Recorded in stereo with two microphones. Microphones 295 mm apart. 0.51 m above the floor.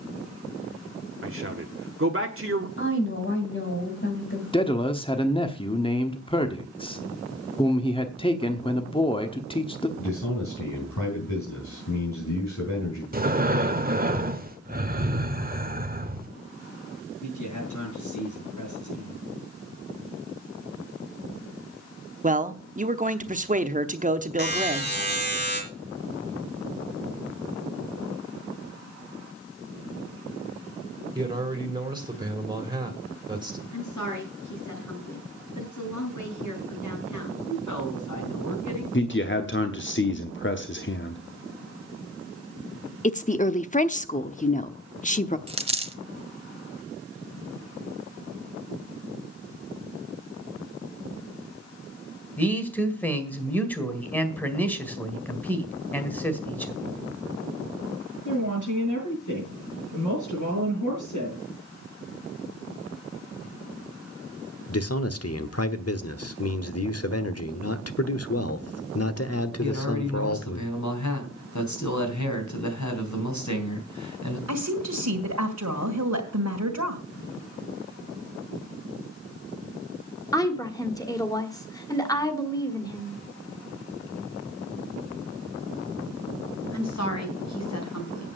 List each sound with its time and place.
1.2 s a man speaking: 45° right (ahead or behind), 1.1 m
2.8 s a woman speaking: 40° left (ahead or behind), 4 m
4.5 s a man speaking: 20° left (ahead or behind), 1.1 m
10.0 s a man speaking: 65° left (ahead or behind), 5 m
13.1 s breathing: 30° right (ahead or behind), 1.1 m
17.2 s a man speaking: 80° left, 6.5 m
22.2 s a man speaking: 25° right (ahead or behind), 0.9 m
24.4 s a buzzer: 35° left (ahead or behind), 4.5 m
31.1 s a man speaking: 15° right (ahead or behind), 2.5 m
33.7 s a woman speaking: 75° left (ahead or behind), 7.5 m
37.5 s a woman speaking: 80° left, 6 m
38.9 s a man speaking: 40° left (ahead or behind), 0.9 m
43.0 s a woman speaking: 25° left (ahead or behind), 0.8 m
45.5 s a dropped coin: 20° right (ahead or behind), 1.0 m
52.4 s a man speaking: 5° left (ahead or behind), 2.0 m
58.2 s a woman speaking: 80° left, 7 m
64.7 s a man speaking: 55° left (ahead or behind), 1.2 m
69.6 s a man speaking: 75° left (ahead or behind), 3 m
74.5 s a woman speaking: 65° right (ahead or behind), 2 m
80.3 s a woman speaking: 10° left (ahead or behind), 1.9 m
86.7 s a woman speaking: 60° left (ahead or behind), 4.5 m